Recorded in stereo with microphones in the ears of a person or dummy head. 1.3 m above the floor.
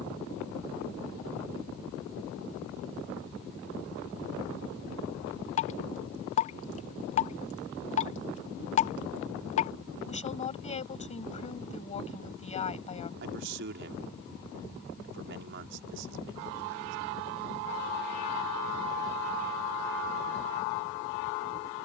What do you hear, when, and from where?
5.6 s dripping: 35° left (ahead or behind)
10.1 s a woman speaking: 35° left (ahead or behind)
13.2 s a man speaking: 55° right (ahead or behind)